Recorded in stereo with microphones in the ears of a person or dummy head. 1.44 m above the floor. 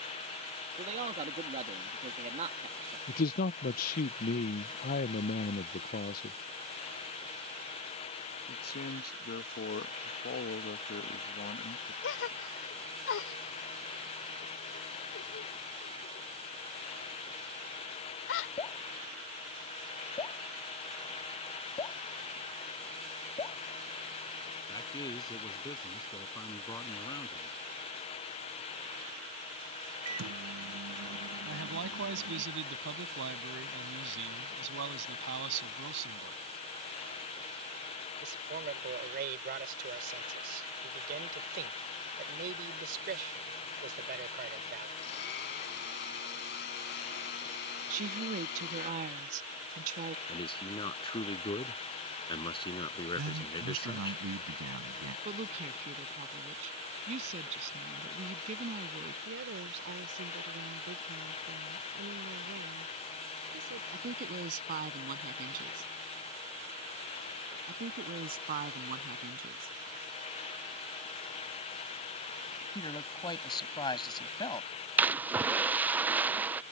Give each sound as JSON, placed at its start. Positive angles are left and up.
{"t": 0.8, "sound": "a man speaking", "side_deg": -35}
{"t": 3.1, "sound": "a man speaking", "side_deg": 50}
{"t": 8.5, "sound": "a man speaking", "side_deg": 45}
{"t": 12.0, "sound": "a gasp", "side_deg": 60}
{"t": 18.6, "sound": "dripping", "side_deg": 25}
{"t": 24.7, "sound": "a man speaking", "side_deg": 25}
{"t": 30.1, "sound": "a microwave", "side_deg": -75}
{"t": 31.4, "sound": "a man speaking", "side_deg": -65}
{"t": 38.2, "sound": "a man speaking", "side_deg": -45}
{"t": 45.0, "sound": "a blender", "side_deg": 60}
{"t": 47.9, "sound": "a woman speaking", "side_deg": -40}
{"t": 50.3, "sound": "a man speaking", "side_deg": 25}
{"t": 53.1, "sound": "a man speaking", "side_deg": -80}
{"t": 55.2, "sound": "a woman speaking", "side_deg": -35}
{"t": 59.2, "sound": "a woman speaking", "side_deg": -65}
{"t": 63.9, "sound": "a woman speaking", "side_deg": -45}
{"t": 67.7, "sound": "a woman speaking", "side_deg": -45}
{"t": 72.8, "sound": "a man speaking", "side_deg": 25}
{"t": 75.0, "sound": "a splash", "side_deg": -15}